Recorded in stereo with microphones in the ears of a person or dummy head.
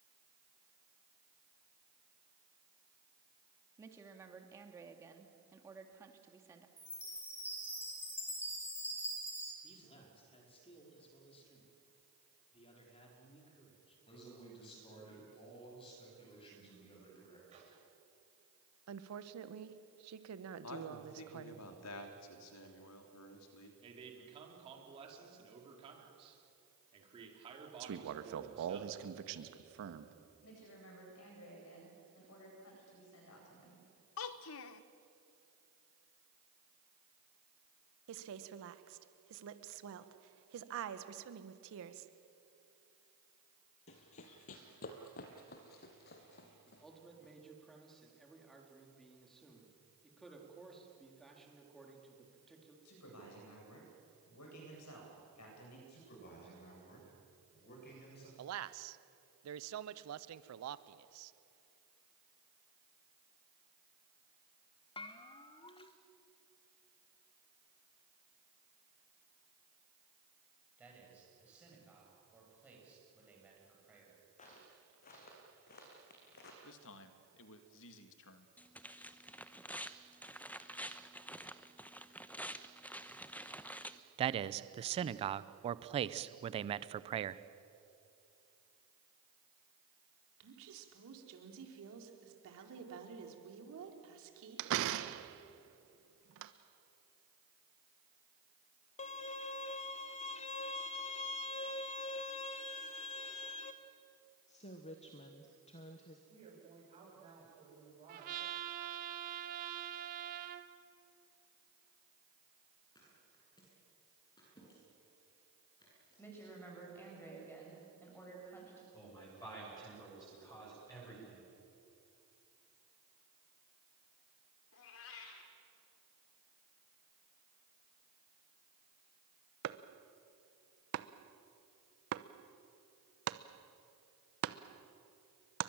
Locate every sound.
3.8 s a woman speaking: 15° right (ahead or behind), 2.5 m
6.8 s a chime: 15° left (ahead or behind), 4 m
9.6 s a man speaking: 30° left (ahead or behind), 5.5 m
14.1 s a man speaking: 30° left (ahead or behind), 9.5 m
17.5 s a microwave: 40° right (ahead or behind), 6 m
18.9 s a woman speaking: 85° right, 1.6 m
20.6 s a man speaking: 75° left (ahead or behind), 3 m
23.8 s a man speaking: 30° right (ahead or behind), 5 m
27.8 s a man speaking: 65° right (ahead or behind), 1.9 m
30.4 s a woman speaking: 65° left (ahead or behind), 9.5 m
34.2 s a child speaking: 65° left (ahead or behind), 1.1 m
38.1 s a woman speaking: 70° right (ahead or behind), 1.7 m
43.9 s running footsteps: 30° left (ahead or behind), 1.8 m; by 47.3 s 55° left (ahead or behind), 4.5 m
46.7 s a man speaking: 5° left (ahead or behind), 4 m
52.9 s a man speaking: 90° left, 8.5 m
55.9 s a man speaking: 50° left (ahead or behind), 8.5 m
58.4 s a man speaking: 80° right, 1.1 m
65.0 s a bell: 25° left (ahead or behind), 1.4 m
70.8 s a man speaking: 10° right (ahead or behind), 9 m
74.4 s footsteps: 35° left (ahead or behind), 4.5 m; by 76.5 s 50° left (ahead or behind), 4 m
76.6 s a man speaking: 70° left (ahead or behind), 2 m
78.6 s tearing paper: 10° left (ahead or behind), 0.8 m
84.2 s a man speaking: 35° right (ahead or behind), 0.8 m
90.4 s a woman speaking: 75° right (ahead or behind), 4.5 m
94.6 s a door slam: 65° right (ahead or behind), 1.3 m
99.0 s a violin: 30° left (ahead or behind), 1.0 m
104.5 s a woman speaking: 30° left (ahead or behind), 1.3 m
106.3 s a woman speaking: 40° right (ahead or behind), 7 m
108.1 s a trumpet: 45° right (ahead or behind), 1.8 m
113.0 s a thud: 20° left (ahead or behind), 8.5 m
116.2 s a woman speaking: 10° left (ahead or behind), 7.5 m
118.9 s a man speaking: 15° left (ahead or behind), 8.5 m
124.7 s a cat meowing: 60° left (ahead or behind), 2.5 m
129.6 s chopping: 50° right (ahead or behind), 0.9 m